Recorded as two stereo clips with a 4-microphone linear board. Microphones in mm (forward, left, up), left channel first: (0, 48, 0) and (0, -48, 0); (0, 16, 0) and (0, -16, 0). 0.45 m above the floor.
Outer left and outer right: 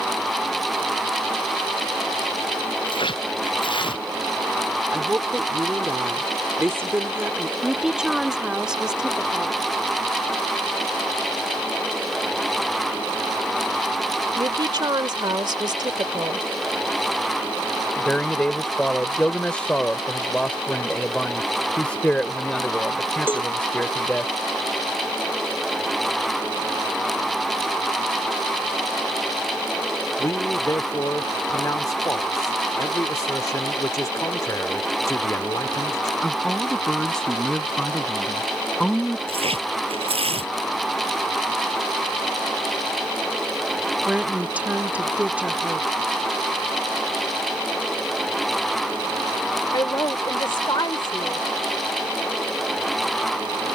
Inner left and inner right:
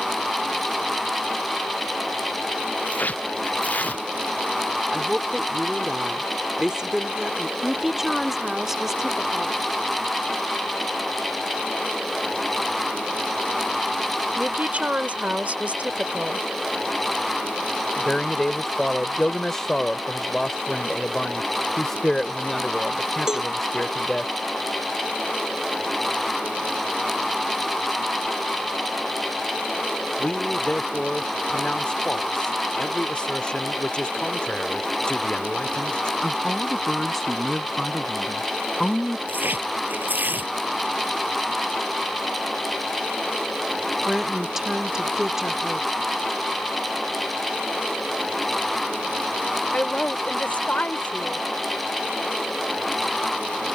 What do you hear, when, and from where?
2.9 s tearing paper: 60° left (ahead or behind)
4.9 s a woman speaking: 25° right (ahead or behind)
7.6 s a woman speaking: 10° right (ahead or behind)
14.4 s a woman speaking: 50° right (ahead or behind)
18.0 s a man speaking: 15° left (ahead or behind)
23.3 s a cowbell: 20° right (ahead or behind)
30.2 s a man speaking: 35° left (ahead or behind)
36.2 s a woman speaking: 5° left (ahead or behind)
39.3 s tearing paper: 85° right
44.0 s a woman speaking: 15° right (ahead or behind)
49.7 s a woman speaking: 50° left (ahead or behind)